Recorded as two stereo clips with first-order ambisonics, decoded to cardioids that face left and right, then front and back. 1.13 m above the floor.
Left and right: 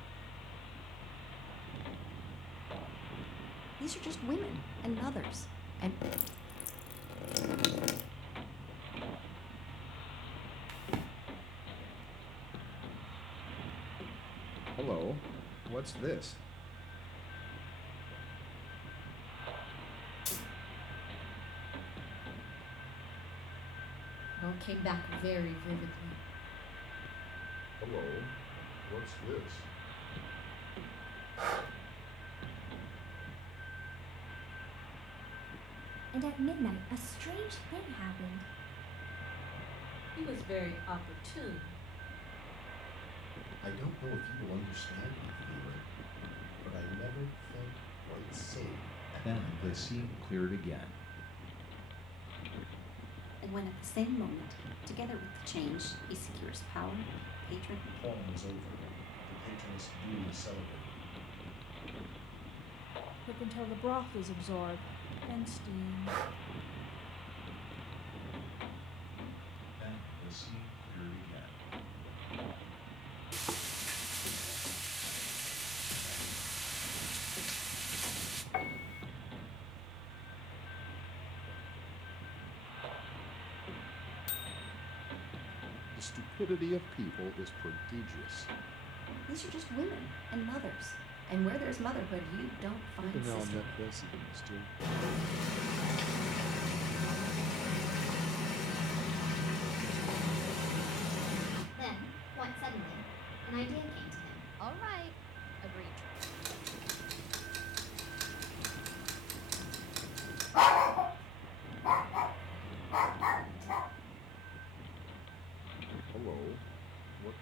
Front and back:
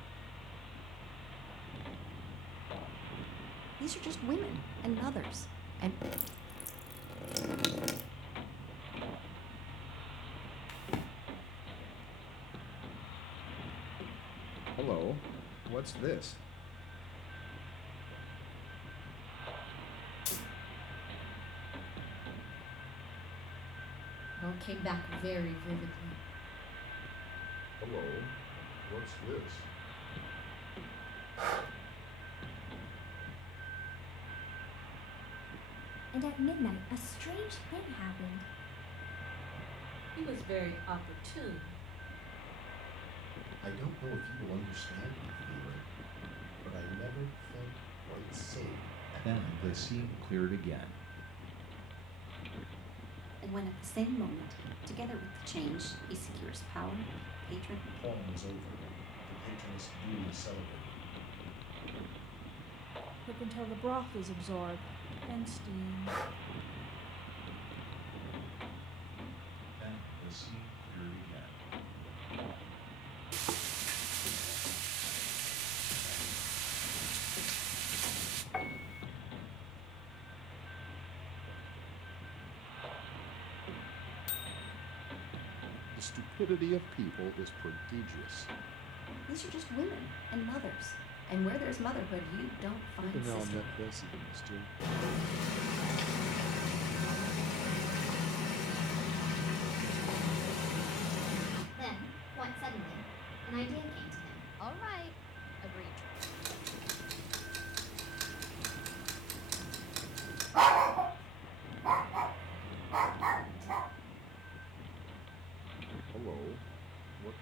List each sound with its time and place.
3.8 s a woman speaking: 170° left, 0.8 m
6.0 s dripping: 85° left, 0.8 m
10.7 s a crack: 45° right, 2 m
14.8 s a man speaking: straight ahead, 0.9 m
20.2 s a dropped coin: 30° left, 3.5 m
24.4 s a woman speaking: 75° left, 2.5 m
27.8 s a man speaking: 55° left, 5 m
31.4 s breathing: 145° right, 2.5 m
36.1 s a woman speaking: 35° right, 1.7 m
40.2 s a woman speaking: 155° left, 4 m
43.6 s a man speaking: 125° left, 5.5 m
49.2 s a man speaking: 165° left, 1.0 m
53.4 s a woman speaking: 105° left, 2.5 m
57.9 s a man speaking: 30° left, 5.5 m
63.3 s a woman speaking: 115° left, 0.8 m
66.1 s breathing: 95° right, 0.8 m
69.8 s a man speaking: 115° left, 6 m
73.3 s frying: 170° right, 0.8 m
78.5 s a piano: 75° left, 1.6 m
84.3 s a microwave: 40° left, 0.7 m
86.0 s a man speaking: straight behind, 0.8 m
89.3 s a woman speaking: 35° right, 3 m
93.0 s a man speaking: 135° right, 0.7 m
94.8 s boiling: 35° left, 5 m
101.7 s a woman speaking: 75° left, 4 m
104.6 s a woman speaking: 60° right, 1.0 m
106.2 s ticking: 135° right, 2.5 m
110.5 s a dog barking: 120° left, 2.5 m
116.1 s a man speaking: 110° left, 1.0 m